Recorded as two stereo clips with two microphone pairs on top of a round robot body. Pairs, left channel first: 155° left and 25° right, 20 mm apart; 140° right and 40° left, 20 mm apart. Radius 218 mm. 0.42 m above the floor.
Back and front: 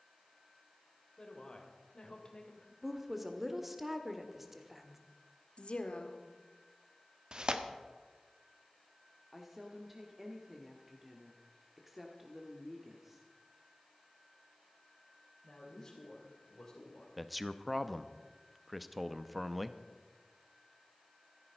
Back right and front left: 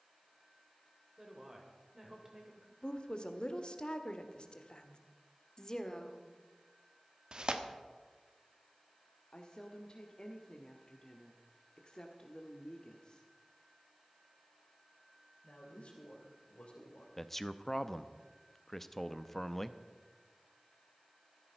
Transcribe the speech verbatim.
So do I, and I hope to make it better. Booth was a little staggered at this defense. Zero. I seldom take anything after dinner, except a little negus. Now this war was a war. That's your problem, Chris told him firmly.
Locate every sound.
1.2 s a woman speaking: 110° left, 3 m
2.8 s a woman speaking: 110° right, 1.8 m
5.6 s a woman speaking: 165° left, 1.8 m
7.3 s tearing paper: 5° right, 1.5 m
9.3 s a woman speaking: 105° right, 1.8 m
15.4 s a man speaking: 150° right, 3.5 m
17.2 s a man speaking: 110° right, 1.0 m